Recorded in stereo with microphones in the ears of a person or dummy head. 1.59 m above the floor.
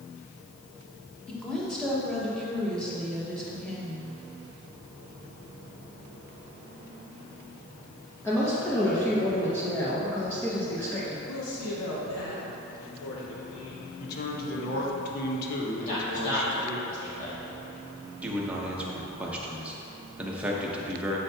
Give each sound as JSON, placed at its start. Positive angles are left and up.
{"t": 1.3, "sound": "a woman speaking", "side_deg": 5, "distance_m": 1.4}
{"t": 8.2, "sound": "a woman speaking", "side_deg": 15, "distance_m": 0.9}
{"t": 11.3, "sound": "a man speaking", "side_deg": 75, "distance_m": 1.7}
{"t": 14.0, "sound": "a man speaking", "side_deg": 55, "distance_m": 1.1}
{"t": 15.8, "sound": "a man speaking", "side_deg": 45, "distance_m": 2.0}
{"t": 18.2, "sound": "a man speaking", "side_deg": -5, "distance_m": 0.9}